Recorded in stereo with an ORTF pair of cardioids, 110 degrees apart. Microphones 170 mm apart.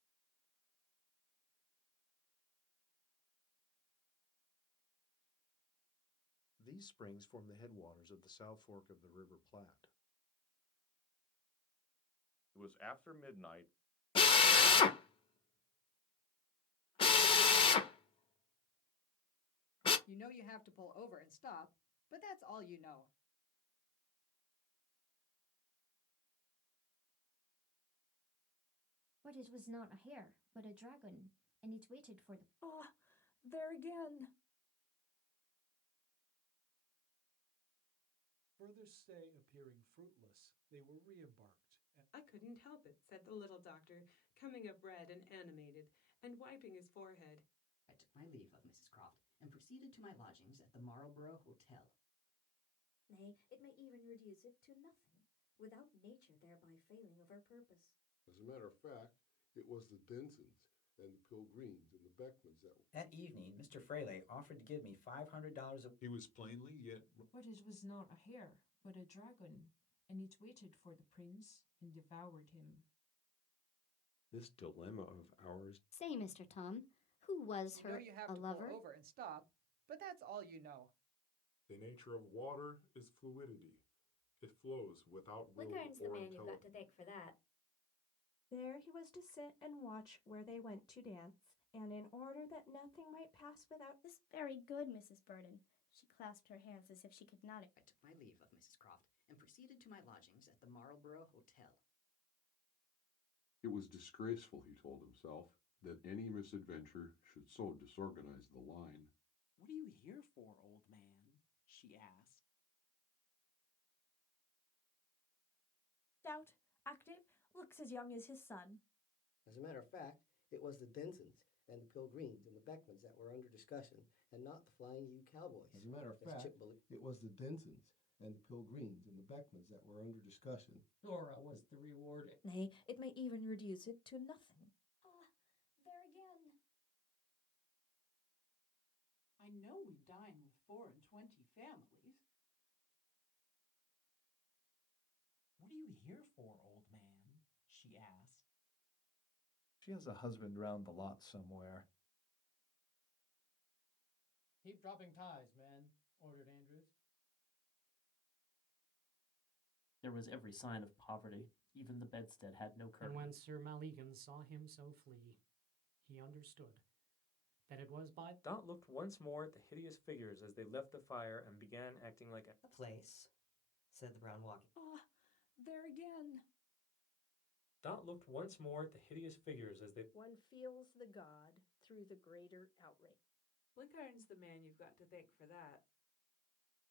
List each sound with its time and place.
6.6 s a man speaking: 25° left, 0.5 m
12.6 s a man speaking: 10° left, 0.5 m
14.2 s a drill: 35° left, 0.6 m
20.1 s a woman speaking: 55° left, 0.6 m
29.2 s a woman speaking: 5° right, 0.6 m
32.6 s a woman speaking: 15° left, 0.5 m
38.6 s a man speaking: 65° right, 0.7 m
42.1 s a woman speaking: 65° left, 0.9 m
47.9 s a man speaking: 35° left, 1.0 m
53.1 s a woman speaking: 65° left, 0.9 m
58.3 s a man speaking: 65° left, 0.9 m
62.9 s a man speaking: 55° left, 1.1 m
66.0 s a man speaking: 55° left, 0.9 m
67.3 s a woman speaking: 45° left, 1.2 m
74.3 s a man speaking: 40° left, 0.5 m
75.9 s a woman speaking: 45° left, 0.6 m
77.7 s a woman speaking: 65° right, 0.6 m
81.7 s a man speaking: 35° left, 1.0 m
85.6 s a woman speaking: 45° left, 1.0 m
88.5 s a woman speaking: 25° left, 0.6 m
94.0 s a woman speaking: 70° left, 0.5 m
97.8 s a man speaking: 55° left, 0.8 m
103.6 s a man speaking: 55° left, 0.6 m
109.6 s a woman speaking: 65° left, 0.6 m
116.2 s a woman speaking: 15° left, 0.7 m
119.5 s a man speaking: 65° left, 0.9 m
125.7 s a man speaking: 40° left, 1.2 m
131.0 s a woman speaking: 40° left, 1.2 m
132.4 s a woman speaking: 30° left, 0.6 m
135.0 s a woman speaking: 40° left, 1.1 m
139.4 s a woman speaking: 40° left, 0.9 m
145.6 s a woman speaking: 45° left, 1.1 m
149.8 s a man speaking: 25° left, 0.7 m
154.6 s a man speaking: 50° left, 1.1 m
160.0 s a man speaking: 25° left, 0.8 m
163.0 s a man speaking: 65° right, 0.8 m
168.4 s a man speaking: 20° left, 0.6 m
172.6 s a man speaking: 40° left, 1.0 m
174.8 s a woman speaking: 50° left, 0.6 m
177.8 s a man speaking: 45° left, 1.0 m
180.1 s a woman speaking: 30° left, 0.5 m
183.8 s a woman speaking: 60° left, 1.0 m